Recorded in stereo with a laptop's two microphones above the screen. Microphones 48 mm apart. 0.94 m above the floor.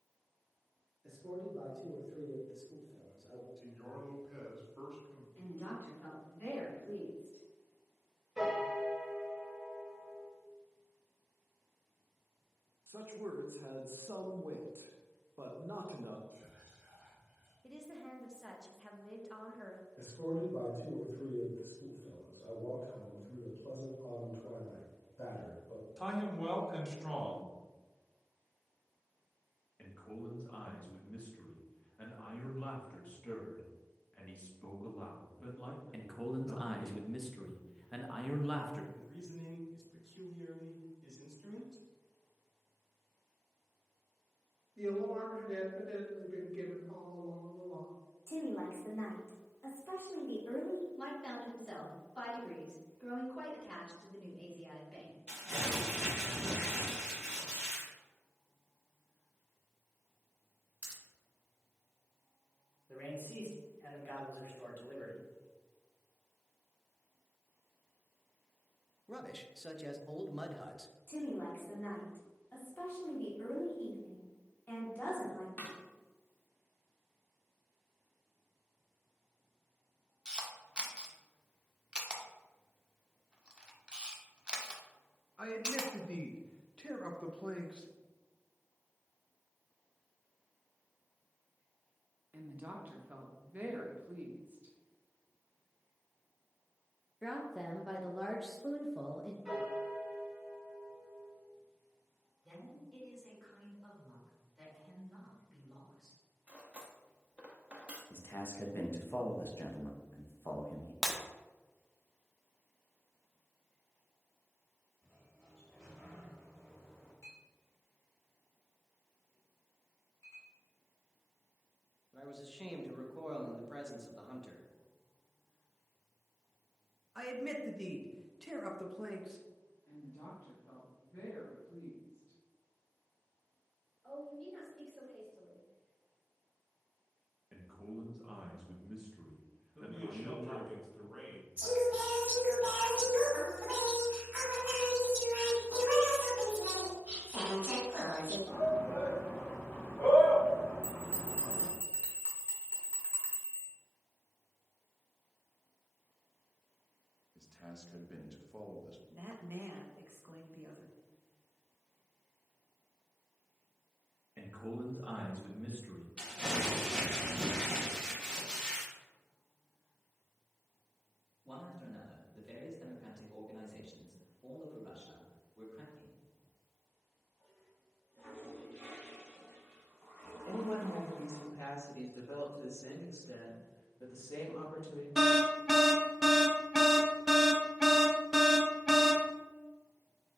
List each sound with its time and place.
1.0 s a man speaking: 5° left (ahead or behind), 1.6 m
3.6 s a man speaking: 5° right (ahead or behind), 2.0 m
5.4 s a woman speaking: 35° left (ahead or behind), 1.6 m
8.4 s a piano: 10° right (ahead or behind), 0.8 m
12.9 s a man speaking: 45° right (ahead or behind), 0.7 m
16.3 s whispering: 30° right (ahead or behind), 0.7 m
17.6 s a woman speaking: 10° left (ahead or behind), 0.8 m
20.0 s a man speaking: 60° left (ahead or behind), 1.8 m
26.0 s a man speaking: 5° left (ahead or behind), 1.0 m
29.8 s a man speaking: 30° left (ahead or behind), 1.2 m
35.9 s a man speaking: centre (ahead or behind), 0.7 m
38.9 s a man speaking: 5° left (ahead or behind), 1.8 m
44.8 s a woman speaking: 15° right (ahead or behind), 1.6 m
48.3 s a woman speaking: 60° left (ahead or behind), 1.7 m
51.0 s a woman speaking: 20° left (ahead or behind), 1.1 m
55.3 s crumpling: 25° left (ahead or behind), 1.3 m
60.8 s a pop: 35° right (ahead or behind), 1.8 m
62.9 s a man speaking: 35° left (ahead or behind), 1.1 m
69.1 s a man speaking: centre (ahead or behind), 0.6 m
71.1 s a woman speaking: 40° left (ahead or behind), 1.0 m
75.6 s a snare drum: 40° left (ahead or behind), 0.9 m
80.2 s a camera shutter: 15° right (ahead or behind), 0.5 m
85.4 s a man speaking: 15° left (ahead or behind), 0.5 m
92.3 s a woman speaking: 35° right (ahead or behind), 0.7 m
97.2 s a woman speaking: 5° right (ahead or behind), 0.5 m
99.5 s a piano: 10° right (ahead or behind), 1.7 m
102.4 s a woman speaking: 5° right (ahead or behind), 1.9 m
106.5 s cutlery clinking: 30° right (ahead or behind), 0.6 m
108.1 s a man speaking: 50° left (ahead or behind), 0.6 m
111.0 s breaking glass: 5° left (ahead or behind), 0.6 m
115.0 s a sliding door: 15° left (ahead or behind), 1.8 m
117.2 s a clink: 65° left (ahead or behind), 1.4 m
122.1 s a man speaking: 10° right (ahead or behind), 0.6 m
127.2 s a man speaking: 10° right (ahead or behind), 0.6 m
129.9 s a woman speaking: 80° left, 1.1 m
134.0 s a woman speaking: 15° left (ahead or behind), 1.7 m
137.5 s a man speaking: 15° right (ahead or behind), 0.6 m
139.8 s a man speaking: 5° left (ahead or behind), 0.6 m
141.6 s singing: 30° right (ahead or behind), 1.8 m
148.5 s a shout: 40° left (ahead or behind), 1.2 m
150.8 s a bell: 45° left (ahead or behind), 1.2 m
157.3 s a man speaking: 15° right (ahead or behind), 0.6 m
159.1 s a woman speaking: 45° right (ahead or behind), 0.9 m
164.4 s a man speaking: 30° right (ahead or behind), 0.6 m
166.2 s crumpling: 20° left (ahead or behind), 0.7 m
171.4 s a man speaking: 15° right (ahead or behind), 1.3 m
176.2 s a toilet flushing: 30° left (ahead or behind), 1.7 m
180.4 s a woman speaking: 70° left (ahead or behind), 1.2 m
185.2 s an alarm: 5° right (ahead or behind), 0.5 m